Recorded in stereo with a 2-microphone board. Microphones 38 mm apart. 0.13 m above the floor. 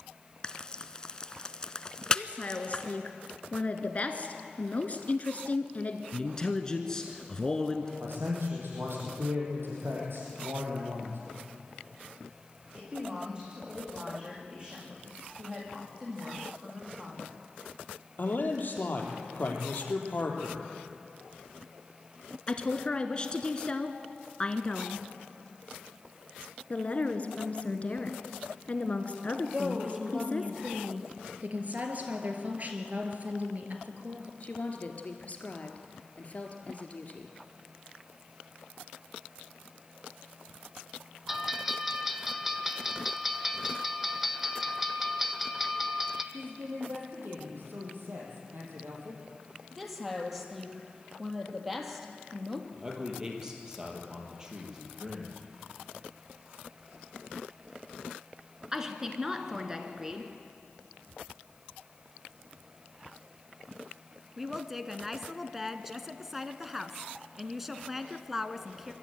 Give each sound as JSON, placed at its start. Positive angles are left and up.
{"t": 0.4, "sound": "frying", "side_deg": 20, "distance_m": 0.7}
{"t": 2.1, "sound": "a woman speaking", "side_deg": 40, "distance_m": 1.3}
{"t": 6.1, "sound": "a man speaking", "side_deg": 20, "distance_m": 1.2}
{"t": 8.0, "sound": "a man speaking", "side_deg": -75, "distance_m": 4.5}
{"t": 12.7, "sound": "a woman speaking", "side_deg": -25, "distance_m": 7.5}
{"t": 18.2, "sound": "a man speaking", "side_deg": 50, "distance_m": 3.5}
{"t": 22.5, "sound": "a woman speaking", "side_deg": 25, "distance_m": 1.2}
{"t": 26.7, "sound": "a woman speaking", "side_deg": 40, "distance_m": 1.6}
{"t": 29.5, "sound": "a woman speaking", "side_deg": -10, "distance_m": 3.0}
{"t": 31.4, "sound": "a woman speaking", "side_deg": -45, "distance_m": 3.0}
{"t": 34.4, "sound": "a woman speaking", "side_deg": 40, "distance_m": 2.0}
{"t": 41.3, "sound": "a bell", "side_deg": -10, "distance_m": 1.0}
{"t": 46.3, "sound": "a man speaking", "side_deg": -70, "distance_m": 5.5}
{"t": 49.7, "sound": "a woman speaking", "side_deg": -5, "distance_m": 3.0}
{"t": 52.7, "sound": "a man speaking", "side_deg": -20, "distance_m": 4.0}
{"t": 58.7, "sound": "a woman speaking", "side_deg": -15, "distance_m": 1.9}
{"t": 64.4, "sound": "a woman speaking", "side_deg": -5, "distance_m": 1.1}